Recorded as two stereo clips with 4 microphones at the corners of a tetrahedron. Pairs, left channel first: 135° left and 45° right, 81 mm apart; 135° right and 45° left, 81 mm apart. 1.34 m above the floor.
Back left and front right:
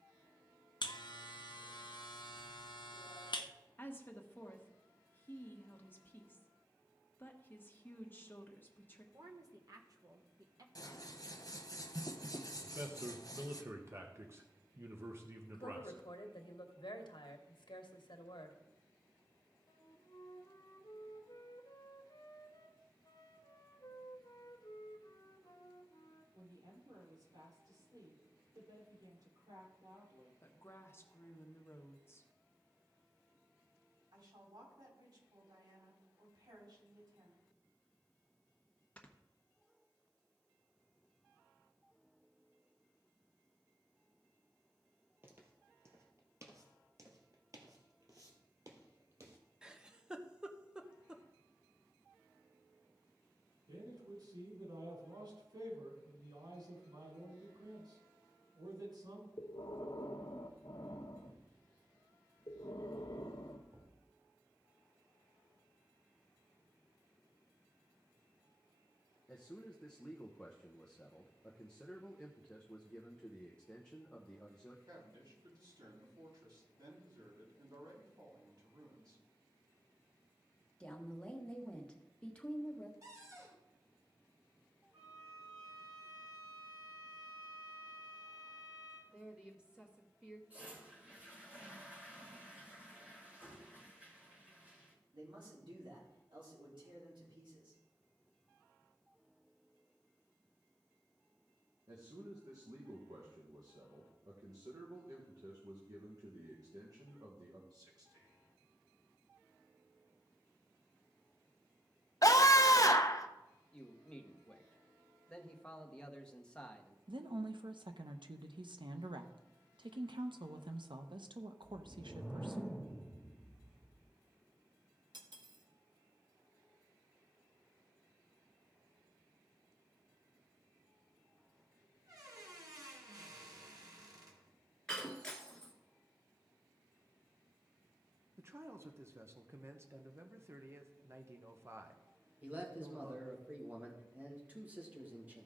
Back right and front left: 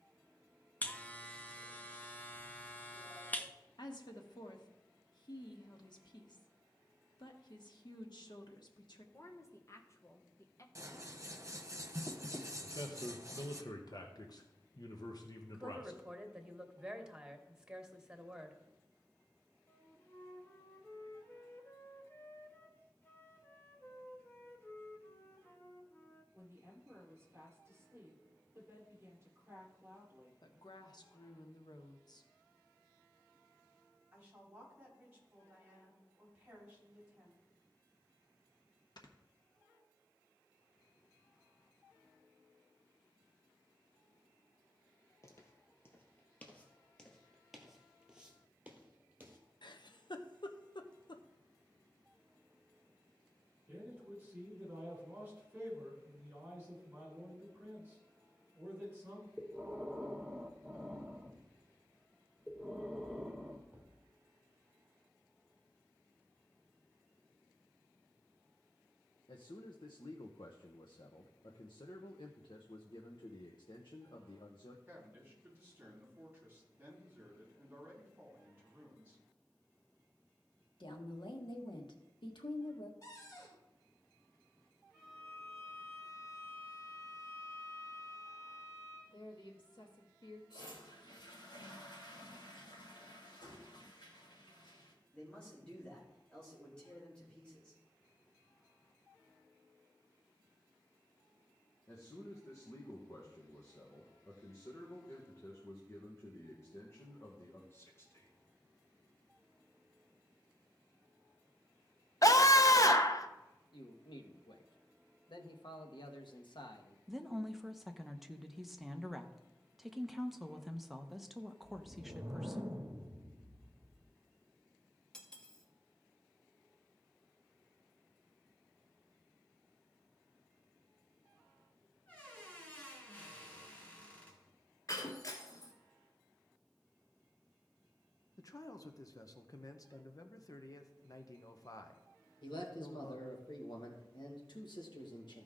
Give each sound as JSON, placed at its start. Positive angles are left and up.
{"t": 0.8, "sound": "a buzzer", "azimuth_deg": 155, "distance_m": 0.7}
{"t": 3.8, "sound": "a woman speaking", "azimuth_deg": -160, "distance_m": 1.3}
{"t": 9.1, "sound": "a woman speaking", "azimuth_deg": -85, "distance_m": 1.3}
{"t": 10.8, "sound": "scissors", "azimuth_deg": 95, "distance_m": 0.9}
{"t": 12.6, "sound": "a man speaking", "azimuth_deg": -100, "distance_m": 1.0}
{"t": 15.5, "sound": "a woman speaking", "azimuth_deg": 125, "distance_m": 1.2}
{"t": 19.7, "sound": "a flute", "azimuth_deg": 165, "distance_m": 1.0}
{"t": 26.3, "sound": "a woman speaking", "azimuth_deg": -15, "distance_m": 4.0}
{"t": 30.4, "sound": "a woman speaking", "azimuth_deg": -165, "distance_m": 1.2}
{"t": 34.1, "sound": "a woman speaking", "azimuth_deg": -25, "distance_m": 4.0}
{"t": 39.0, "sound": "snoring", "azimuth_deg": -150, "distance_m": 1.0}
{"t": 45.2, "sound": "footsteps", "azimuth_deg": -100, "distance_m": 2.0}
{"t": 49.6, "sound": "a giggle", "azimuth_deg": -125, "distance_m": 0.7}
{"t": 53.7, "sound": "a man speaking", "azimuth_deg": -25, "distance_m": 5.5}
{"t": 59.4, "sound": "breathing", "azimuth_deg": 130, "distance_m": 0.8}
{"t": 63.7, "sound": "a thud", "azimuth_deg": -30, "distance_m": 2.5}
{"t": 69.3, "sound": "a man speaking", "azimuth_deg": -145, "distance_m": 0.8}
{"t": 74.9, "sound": "a man speaking", "azimuth_deg": -20, "distance_m": 3.5}
{"t": 80.8, "sound": "a woman speaking", "azimuth_deg": -145, "distance_m": 1.5}
{"t": 83.0, "sound": "a cupboard door", "azimuth_deg": -90, "distance_m": 1.8}
{"t": 84.9, "sound": "a violin", "azimuth_deg": -40, "distance_m": 5.5}
{"t": 89.1, "sound": "a woman speaking", "azimuth_deg": -125, "distance_m": 2.0}
{"t": 90.5, "sound": "a toilet flushing", "azimuth_deg": -115, "distance_m": 3.0}
{"t": 95.1, "sound": "a man speaking", "azimuth_deg": -55, "distance_m": 3.5}
{"t": 101.9, "sound": "a man speaking", "azimuth_deg": -85, "distance_m": 1.4}
{"t": 107.7, "sound": "a man speaking", "azimuth_deg": -75, "distance_m": 5.0}
{"t": 112.2, "sound": "a scream", "azimuth_deg": 180, "distance_m": 0.8}
{"t": 113.7, "sound": "a man speaking", "azimuth_deg": -145, "distance_m": 1.2}
{"t": 117.1, "sound": "a woman speaking", "azimuth_deg": -40, "distance_m": 0.8}
{"t": 121.6, "sound": "a whoosh", "azimuth_deg": 55, "distance_m": 0.9}
{"t": 125.1, "sound": "cutlery clinking", "azimuth_deg": -55, "distance_m": 1.2}
{"t": 132.1, "sound": "a squeak", "azimuth_deg": -65, "distance_m": 2.0}
{"t": 134.9, "sound": "breaking glass", "azimuth_deg": -145, "distance_m": 1.9}
{"t": 138.4, "sound": "a man speaking", "azimuth_deg": -95, "distance_m": 0.8}
{"t": 142.4, "sound": "a man speaking", "azimuth_deg": -115, "distance_m": 1.9}